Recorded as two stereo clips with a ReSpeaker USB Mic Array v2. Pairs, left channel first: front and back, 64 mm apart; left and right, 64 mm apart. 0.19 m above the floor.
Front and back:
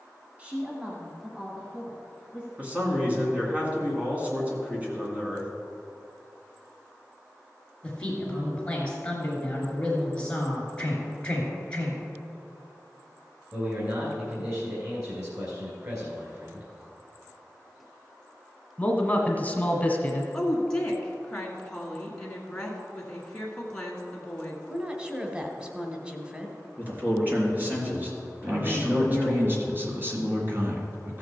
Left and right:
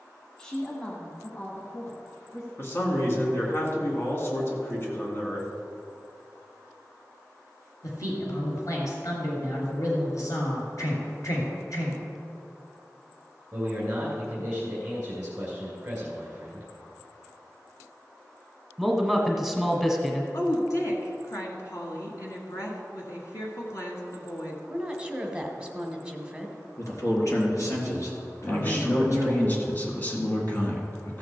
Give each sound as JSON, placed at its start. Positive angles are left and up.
{"t": 0.4, "sound": "a woman speaking", "azimuth_deg": 150, "distance_m": 1.3}
{"t": 2.6, "sound": "a man speaking", "azimuth_deg": 120, "distance_m": 2.5}
{"t": 7.8, "sound": "a man speaking", "azimuth_deg": 70, "distance_m": 2.5}
{"t": 13.5, "sound": "a man speaking", "azimuth_deg": -155, "distance_m": 3.0}
{"t": 18.8, "sound": "a man speaking", "azimuth_deg": -5, "distance_m": 1.5}
{"t": 20.3, "sound": "a woman speaking", "azimuth_deg": 75, "distance_m": 2.0}
{"t": 24.7, "sound": "a woman speaking", "azimuth_deg": -135, "distance_m": 1.1}
{"t": 26.8, "sound": "a man speaking", "azimuth_deg": 120, "distance_m": 3.5}
{"t": 28.4, "sound": "a man speaking", "azimuth_deg": 140, "distance_m": 2.0}